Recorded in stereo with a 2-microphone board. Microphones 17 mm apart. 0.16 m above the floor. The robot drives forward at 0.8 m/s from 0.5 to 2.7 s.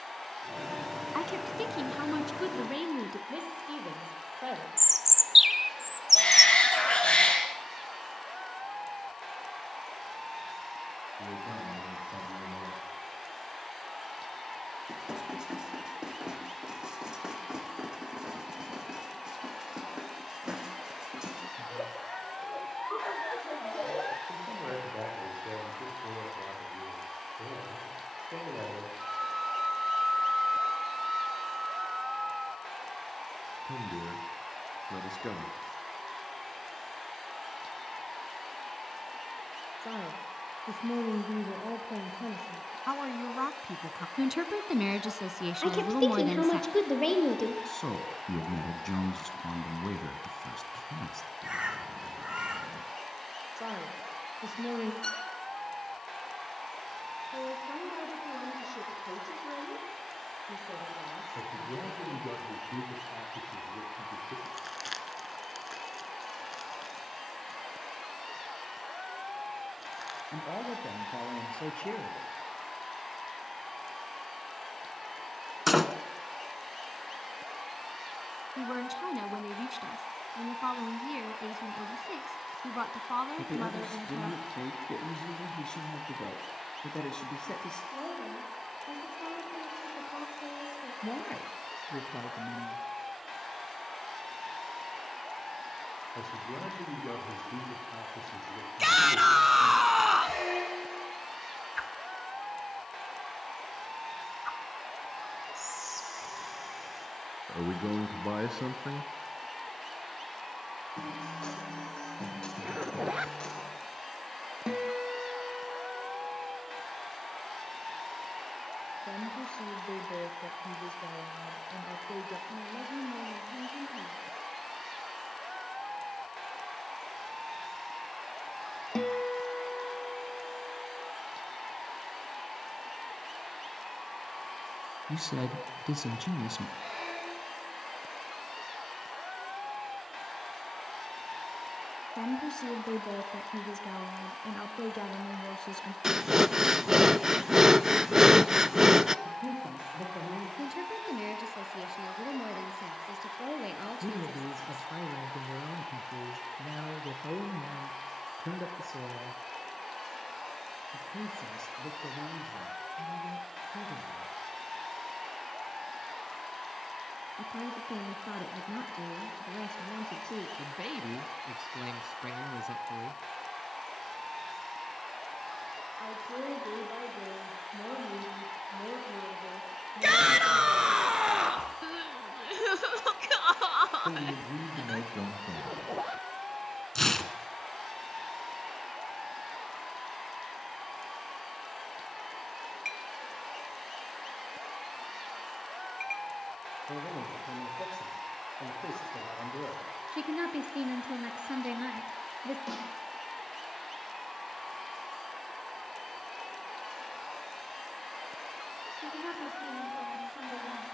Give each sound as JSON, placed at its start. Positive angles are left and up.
{"t": 1.1, "sound": "a woman speaking", "side_deg": -5, "distance_m": 1.4}
{"t": 3.3, "sound": "a woman speaking", "side_deg": -75, "distance_m": 5.5}
{"t": 4.8, "sound": "a bird", "side_deg": -15, "distance_m": 0.9}
{"t": 6.2, "sound": "a shout", "side_deg": 60, "distance_m": 4.5}
{"t": 11.2, "sound": "a man speaking", "side_deg": -65, "distance_m": 8.5}
{"t": 14.9, "sound": "dishes clattering", "side_deg": -45, "distance_m": 5.5}
{"t": 21.6, "sound": "a giggle", "side_deg": 45, "distance_m": 2.5}
{"t": 24.3, "sound": "a man speaking", "side_deg": -70, "distance_m": 10.0}
{"t": 29.0, "sound": "a flute", "side_deg": -15, "distance_m": 7.5}
{"t": 33.6, "sound": "a man speaking", "side_deg": 20, "distance_m": 3.0}
{"t": 39.8, "sound": "a woman speaking", "side_deg": -20, "distance_m": 2.0}
{"t": 42.9, "sound": "a woman speaking", "side_deg": 0, "distance_m": 1.1}
{"t": 44.2, "sound": "a woman speaking", "side_deg": -15, "distance_m": 1.2}
{"t": 45.6, "sound": "a woman speaking", "side_deg": 20, "distance_m": 4.0}
{"t": 47.6, "sound": "a man speaking", "side_deg": 20, "distance_m": 1.6}
{"t": 51.4, "sound": "a bird", "side_deg": -55, "distance_m": 1.9}
{"t": 53.6, "sound": "a woman speaking", "side_deg": -25, "distance_m": 4.0}
{"t": 55.0, "sound": "a violin", "side_deg": 50, "distance_m": 3.0}
{"t": 57.3, "sound": "a woman speaking", "side_deg": -5, "distance_m": 8.0}
{"t": 61.4, "sound": "a man speaking", "side_deg": 25, "distance_m": 7.0}
{"t": 64.5, "sound": "crumpling", "side_deg": 0, "distance_m": 2.0}
{"t": 70.3, "sound": "a man speaking", "side_deg": 65, "distance_m": 3.0}
{"t": 75.7, "sound": "a door slam", "side_deg": -5, "distance_m": 0.9}
{"t": 78.6, "sound": "a woman speaking", "side_deg": -10, "distance_m": 1.3}
{"t": 83.4, "sound": "a man speaking", "side_deg": 35, "distance_m": 2.5}
{"t": 87.9, "sound": "a woman speaking", "side_deg": -80, "distance_m": 8.0}
{"t": 91.0, "sound": "a woman speaking", "side_deg": 60, "distance_m": 2.5}
{"t": 96.2, "sound": "a man speaking", "side_deg": 15, "distance_m": 8.0}
{"t": 98.8, "sound": "a shout", "side_deg": -10, "distance_m": 1.5}
{"t": 100.2, "sound": "a squeak", "side_deg": -10, "distance_m": 4.5}
{"t": 101.8, "sound": "a whoosh", "side_deg": -5, "distance_m": 2.5}
{"t": 105.5, "sound": "whispering", "side_deg": -10, "distance_m": 2.5}
{"t": 107.5, "sound": "a man speaking", "side_deg": -25, "distance_m": 1.4}
{"t": 111.0, "sound": "a guitar", "side_deg": 40, "distance_m": 8.5}
{"t": 112.6, "sound": "a zipper", "side_deg": -55, "distance_m": 0.7}
{"t": 114.7, "sound": "a guitar", "side_deg": -40, "distance_m": 1.8}
{"t": 119.1, "sound": "a woman speaking", "side_deg": 60, "distance_m": 2.5}
{"t": 122.5, "sound": "a woman speaking", "side_deg": -60, "distance_m": 3.0}
{"t": 128.9, "sound": "a guitar", "side_deg": 25, "distance_m": 0.7}
{"t": 135.1, "sound": "a man speaking", "side_deg": -15, "distance_m": 1.5}
{"t": 136.8, "sound": "a squeak", "side_deg": -10, "distance_m": 8.0}
{"t": 142.2, "sound": "a woman speaking", "side_deg": 35, "distance_m": 2.0}
{"t": 146.0, "sound": "breathing", "side_deg": -30, "distance_m": 0.7}
{"t": 149.2, "sound": "a woman speaking", "side_deg": -75, "distance_m": 5.5}
{"t": 150.6, "sound": "a woman speaking", "side_deg": -20, "distance_m": 3.0}
{"t": 154.0, "sound": "a man speaking", "side_deg": 5, "distance_m": 2.0}
{"t": 160.9, "sound": "a woman speaking", "side_deg": 25, "distance_m": 4.0}
{"t": 167.4, "sound": "a woman speaking", "side_deg": 40, "distance_m": 2.0}
{"t": 170.6, "sound": "a man speaking", "side_deg": -25, "distance_m": 1.1}
{"t": 176.0, "sound": "a woman speaking", "side_deg": -50, "distance_m": 6.0}
{"t": 180.0, "sound": "a shout", "side_deg": -40, "distance_m": 2.5}
{"t": 181.8, "sound": "crying", "side_deg": -15, "distance_m": 0.5}
{"t": 184.1, "sound": "a man speaking", "side_deg": -15, "distance_m": 4.0}
{"t": 185.5, "sound": "a zipper", "side_deg": -10, "distance_m": 0.9}
{"t": 186.9, "sound": "tearing paper", "side_deg": 25, "distance_m": 1.6}
{"t": 192.8, "sound": "a clink", "side_deg": -15, "distance_m": 2.5}
{"t": 196.9, "sound": "a man speaking", "side_deg": 40, "distance_m": 8.5}
{"t": 200.1, "sound": "a woman speaking", "side_deg": -60, "distance_m": 2.5}
{"t": 202.7, "sound": "a snare drum", "side_deg": 0, "distance_m": 5.5}
{"t": 209.0, "sound": "a woman speaking", "side_deg": -10, "distance_m": 10.0}